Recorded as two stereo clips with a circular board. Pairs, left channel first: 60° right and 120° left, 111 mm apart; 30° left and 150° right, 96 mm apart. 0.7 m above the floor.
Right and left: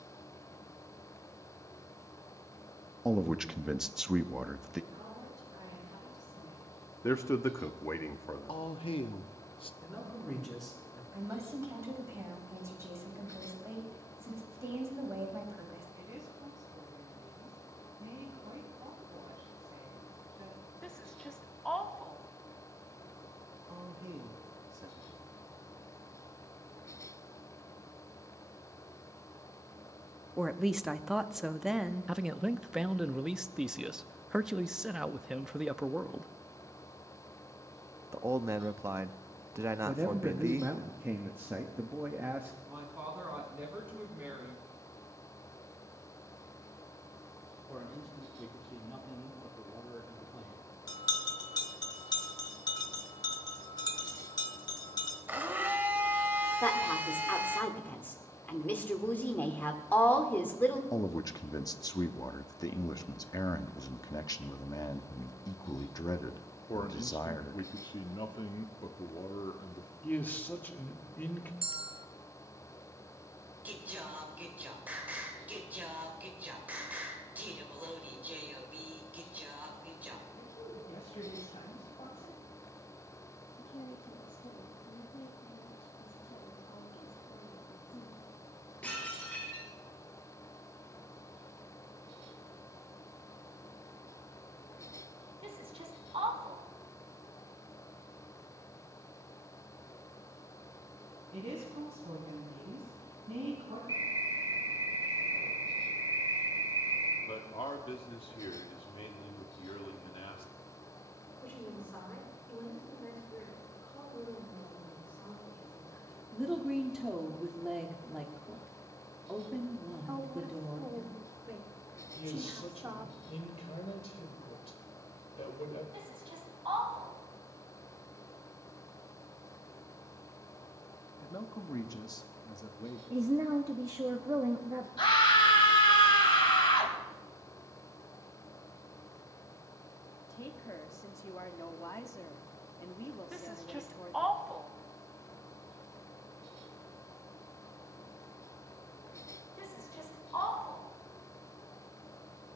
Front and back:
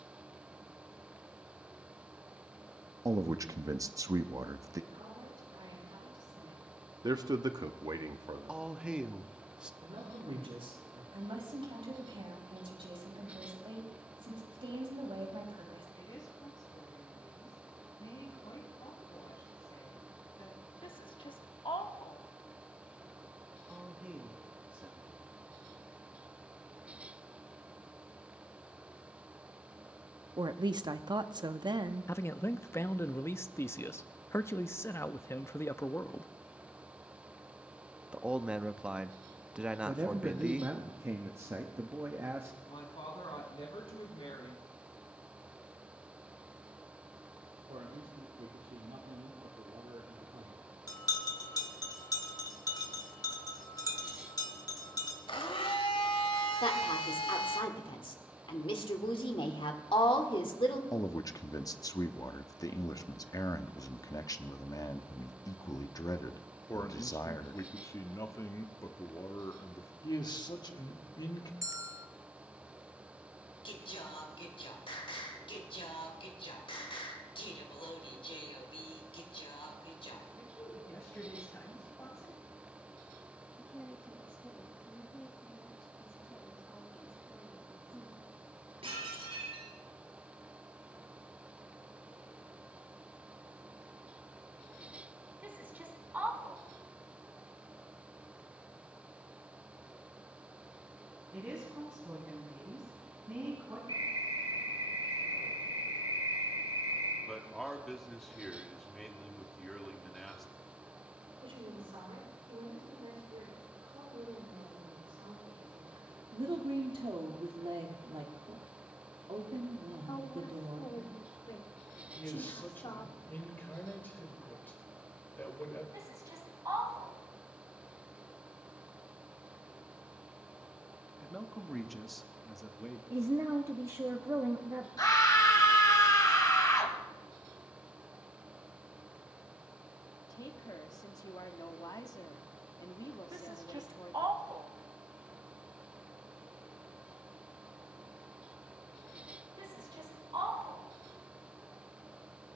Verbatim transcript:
all of which convinced Sweetwater that the... There stood the cook waiting for them. All hail. Welcome, Regis. I must encounter the pair, answered Jason composedly, since it stands in the way of my purpose. It is possible, maybe quite awful, I should say. But this is just awful. All hail, said he. Or at least I thought so then. Having at length found and released Theseus, Hercules set out with him for the upper world. The old man replied, Did I not Whenever forbid the new thee? Mountain came in sight, the boy asked, My father ought never to have married. For an instant they could see nothing but the water and the plain. That path is outside the fence, and Mister Woozy may have all his little... All of which convinced Sweetwater that the Englishman's errand was in connection with a man whom he equally dreaded or desired. We could see nothing but the water and the... He is such an inc... Good job, good job. Good job, good job. Gita Maloney, J O B. Good job, good job. Did you read yesterday's Times, Watson? I can't read from the study. I'm looking at the match piece of all these This is just awful. It is possible, young ladies. Nay, quite... But our business here is mainly with the early monastic. What you mean, sire? When is the next bridge? Call William Lane and something is in time. Little green toad with leg like crook. Open wide oh, the door. He is such an incarnate hypocrite that whatever... This is just awful. At Melcombe Regis, as at Wade... It is now, to be sure, growing rather... Take her, since you are no wiser, and we will this sail away just toward... awful. This is just awful.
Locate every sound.
3.0 s a man speaking: 160° right, 0.6 m
4.9 s a woman speaking: 175° left, 9 m
7.0 s a man speaking: 115° right, 0.8 m
8.5 s a man speaking: 70° right, 0.8 m
9.8 s a man speaking: 145° right, 7 m
11.1 s a woman speaking: 175° right, 4 m
15.9 s a woman speaking: 65° left, 5 m
20.8 s a woman speaking: 25° left, 0.9 m
23.7 s a man speaking: 150° left, 1.3 m
30.4 s a woman speaking: 155° right, 0.7 m
32.1 s a man speaking: 40° left, 0.6 m
38.1 s a man speaking: 145° left, 0.5 m
39.9 s a man speaking: 175° left, 1.0 m
42.6 s a woman speaking: 50° left, 5.5 m
47.7 s a man speaking: 145° right, 1.6 m
50.9 s a bell: 15° right, 1.4 m
55.3 s a blender: 50° left, 1.2 m
56.6 s a woman speaking: 10° left, 1.7 m
60.9 s a man speaking: 10° right, 0.9 m
66.7 s a man speaking: 20° right, 1.0 m
70.0 s a man speaking: 10° left, 1.5 m
71.6 s a bell: 155° left, 0.7 m
73.7 s singing: 45° left, 2.5 m
80.4 s a man speaking: 30° right, 3.5 m
83.6 s a woman speaking: 40° right, 1.7 m
88.8 s dishes clattering: 140° right, 9 m
95.4 s a woman speaking: 140° left, 2.5 m
101.3 s a woman speaking: 150° left, 4.5 m
103.9 s an alarm: 175° left, 8.5 m
107.3 s a man speaking: 55° right, 1.6 m
111.4 s a woman speaking: 135° right, 8.5 m
116.3 s a woman speaking: 155° right, 1.6 m
120.1 s a woman speaking: 55° left, 2 m
122.2 s a man speaking: 40° right, 3.5 m
125.9 s a woman speaking: 160° left, 4 m
131.2 s a man speaking: 55° right, 1.1 m
133.1 s a woman speaking: 165° left, 0.9 m
135.0 s a scream: 20° right, 4 m
140.3 s a woman speaking: 5° right, 1.2 m
143.3 s a woman speaking: 155° right, 0.9 m
149.6 s a woman speaking: 115° right, 3.5 m